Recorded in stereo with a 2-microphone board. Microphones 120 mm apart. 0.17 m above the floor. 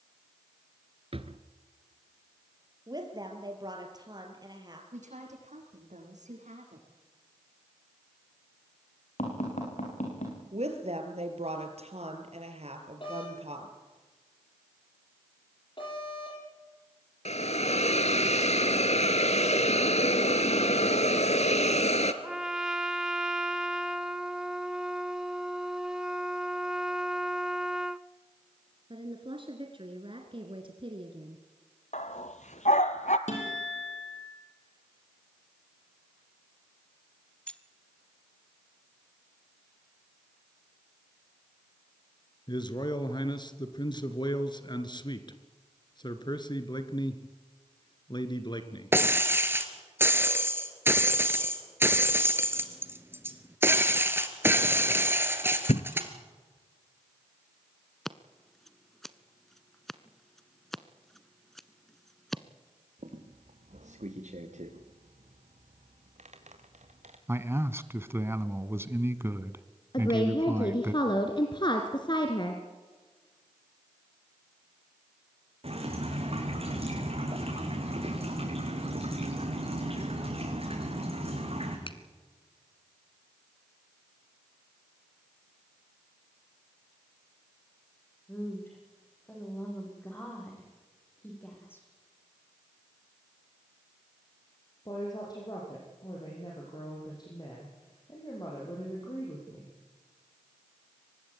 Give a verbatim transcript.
With them, they brought a ton and a half. We try to welcome those who haven't. With them, they brought a ton and a half of gunpowder. But in the flush of victory, wrath gave way to pity again. His Royal Highness the Prince of Wales and Suite, Sir Percy Blakeney, Lady Blakeney. Squeaky chair too. I asked if the animal was any good. A gray-haired lady followed and paused beside her. Rude, for the love of God, he gasped. Boys ought to rough it, or they never grow up into men, and your mother would have agreed with me.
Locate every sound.
1.1 s a drawer: 55° right (ahead or behind), 1.3 m
2.9 s a woman speaking: 35° right (ahead or behind), 4 m
4.9 s a woman speaking: 80° right, 8 m
9.2 s tapping: 75° left (ahead or behind), 8 m
10.5 s a woman speaking: 60° right (ahead or behind), 4 m
13.0 s a doorbell: 45° left (ahead or behind), 8.5 m
17.2 s a hiss: 65° left (ahead or behind), 1.3 m
22.2 s a trumpet: 5° right (ahead or behind), 0.6 m
28.9 s a woman speaking: 45° right (ahead or behind), 2.5 m
31.9 s a dog barking: 80° left, 1.1 m
33.3 s a guitar: 70° left (ahead or behind), 5.5 m
37.5 s keys jangling: 10° left (ahead or behind), 0.8 m
42.5 s a man speaking: 40° left (ahead or behind), 2 m
48.9 s breaking glass: 20° right (ahead or behind), 1.6 m
55.7 s a thud: 65° left (ahead or behind), 1.0 m
58.0 s scissors: centre (ahead or behind), 0.7 m
63.0 s a squeak: 80° right, 3.5 m
67.3 s a man speaking: 20° right (ahead or behind), 1.2 m
69.9 s a woman speaking: 40° left (ahead or behind), 2 m
75.6 s dripping: 55° right (ahead or behind), 5.5 m
81.9 s a finger snap: 45° left (ahead or behind), 1.5 m
88.3 s a woman speaking: 15° left (ahead or behind), 9.5 m
94.8 s a woman speaking: 35° left (ahead or behind), 6.5 m